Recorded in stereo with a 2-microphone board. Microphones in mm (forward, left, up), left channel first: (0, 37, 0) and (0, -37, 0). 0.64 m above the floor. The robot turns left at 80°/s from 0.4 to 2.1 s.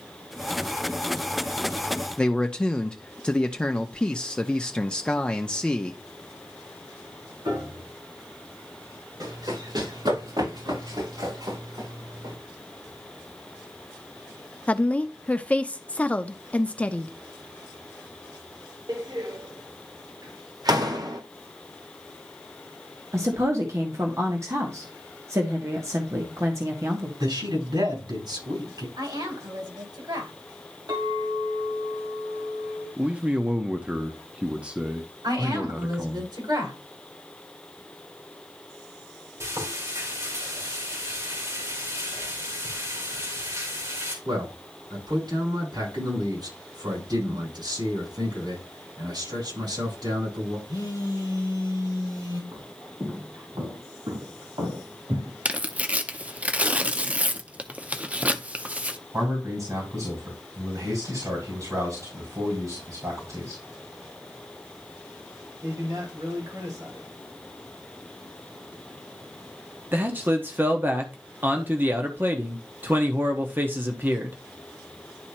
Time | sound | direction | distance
2.2 | a man speaking | 15° left (ahead or behind) | 0.6 m
7.5 | a piano | 85° right | 3 m
9.2 | running footsteps | 70° right (ahead or behind) | 6.5 m
14.7 | a woman speaking | 20° left (ahead or behind) | 0.6 m
18.9 | a door slam | 60° right (ahead or behind) | 1.1 m
23.1 | a woman speaking | 40° right (ahead or behind) | 1.3 m
27.2 | a man speaking | 80° right | 4.5 m
29.0 | a woman speaking | 75° right (ahead or behind) | 3 m
30.9 | a clink | 75° right (ahead or behind) | 2.5 m
33.0 | a man speaking | 15° right (ahead or behind) | 0.8 m
35.2 | a woman speaking | 75° right (ahead or behind) | 4.5 m
39.4 | frying | 40° right (ahead or behind) | 3.5 m
44.2 | a man speaking | 75° right (ahead or behind) | 6.5 m
50.7 | a phone buzzing | 85° right | 5 m
52.5 | footsteps | 30° right (ahead or behind) | 3 m
55.5 | tearing paper | 20° right (ahead or behind) | 0.6 m
59.1 | a man speaking | 55° right (ahead or behind) | 5 m
65.6 | a man speaking | 55° right (ahead or behind) | 3 m
69.9 | a man speaking | 25° right (ahead or behind) | 0.9 m